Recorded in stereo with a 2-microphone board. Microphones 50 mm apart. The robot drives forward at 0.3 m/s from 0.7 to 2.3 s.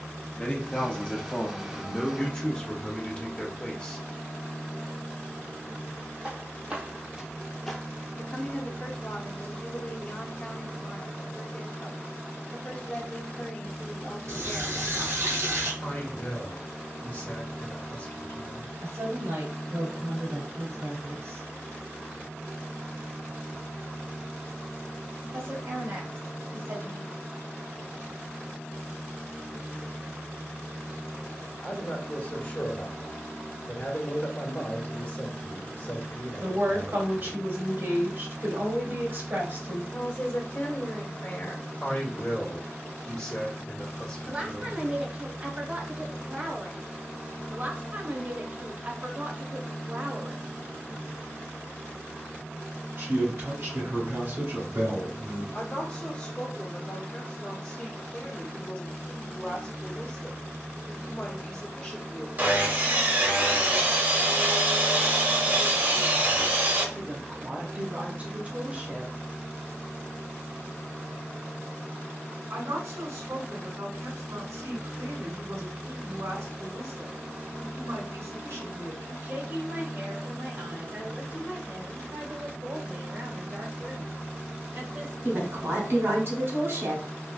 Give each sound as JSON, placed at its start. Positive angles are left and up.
{"t": 0.3, "sound": "a man speaking", "side_deg": 20, "distance_m": 0.8}
{"t": 6.2, "sound": "footsteps", "side_deg": -30, "distance_m": 1.3}
{"t": 8.2, "sound": "a woman speaking", "side_deg": 25, "distance_m": 1.0}
{"t": 14.3, "sound": "a running tap", "side_deg": -65, "distance_m": 2.0}
{"t": 15.8, "sound": "a man speaking", "side_deg": 40, "distance_m": 1.5}
{"t": 18.8, "sound": "a woman speaking", "side_deg": -70, "distance_m": 2.0}
{"t": 25.2, "sound": "a woman speaking", "side_deg": -60, "distance_m": 1.7}
{"t": 31.6, "sound": "a man speaking", "side_deg": 35, "distance_m": 1.6}
{"t": 36.4, "sound": "a woman speaking", "side_deg": -45, "distance_m": 1.7}
{"t": 39.9, "sound": "a woman speaking", "side_deg": 40, "distance_m": 1.4}
{"t": 41.8, "sound": "a man speaking", "side_deg": 30, "distance_m": 1.4}
{"t": 44.3, "sound": "a woman speaking", "side_deg": -25, "distance_m": 0.8}
{"t": 47.5, "sound": "a woman speaking", "side_deg": -35, "distance_m": 0.7}
{"t": 53.0, "sound": "a man speaking", "side_deg": -55, "distance_m": 2.0}
{"t": 55.5, "sound": "a woman speaking", "side_deg": 25, "distance_m": 1.5}
{"t": 62.4, "sound": "sawing", "side_deg": -40, "distance_m": 0.9}
{"t": 67.0, "sound": "a woman speaking", "side_deg": -30, "distance_m": 0.9}
{"t": 72.5, "sound": "a woman speaking", "side_deg": -65, "distance_m": 2.0}
{"t": 79.2, "sound": "a woman speaking", "side_deg": -35, "distance_m": 1.6}
{"t": 85.2, "sound": "a woman speaking", "side_deg": -60, "distance_m": 2.0}